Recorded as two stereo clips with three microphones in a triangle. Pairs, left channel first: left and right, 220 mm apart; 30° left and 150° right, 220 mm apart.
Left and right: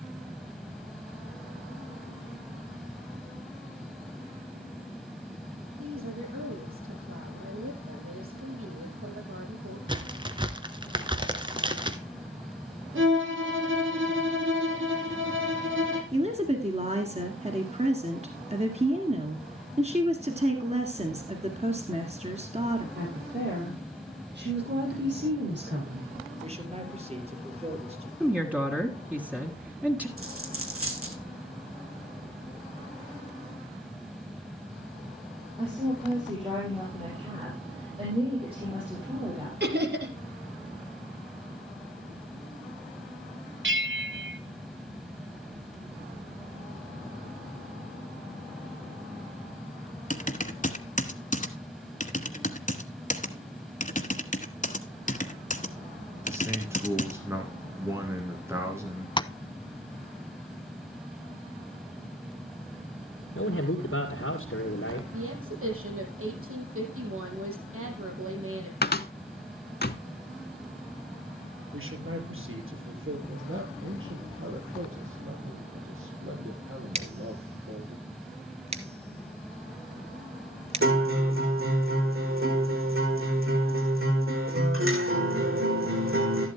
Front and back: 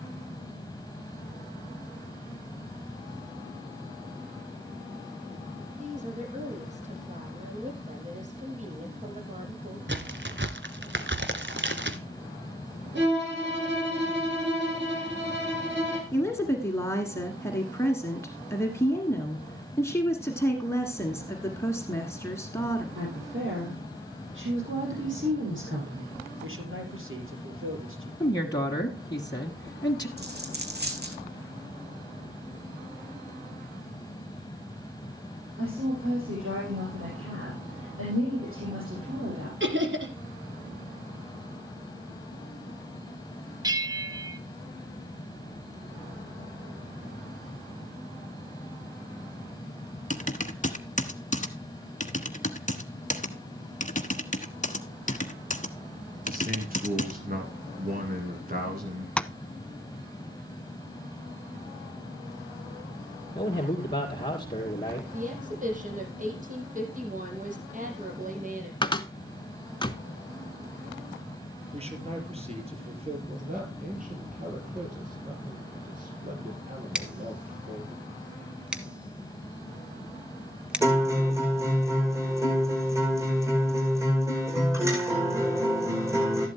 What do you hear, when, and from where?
5.8 s a woman speaking: 95° right, 4.5 m
9.9 s a crack: 155° right, 1.3 m
12.9 s a violin: 115° right, 5.5 m
16.1 s a woman speaking: 45° right, 1.7 m
22.9 s a woman speaking: 125° right, 6 m
26.4 s a man speaking: 150° right, 4.5 m
28.2 s a woman speaking: 15° right, 1.5 m
30.2 s a dropped coin: 105° right, 2 m
35.6 s a woman speaking: 155° right, 6.5 m
39.6 s laughter: 125° right, 4 m
43.6 s a bell: 80° right, 0.9 m
50.1 s typing on a keyboard: 60° left, 1.2 m
56.2 s a man speaking: 165° right, 2 m
59.2 s tapping: 105° left, 0.5 m
63.4 s a man speaking: 95° left, 2.5 m
65.1 s a woman speaking: 95° right, 5 m
68.8 s a cupboard door: 90° left, 0.8 m
71.7 s a man speaking: 90° right, 4.5 m
73.3 s a man speaking: 100° right, 3 m
77.0 s scissors: 70° right, 1.3 m
80.8 s a guitar: 75° right, 5.5 m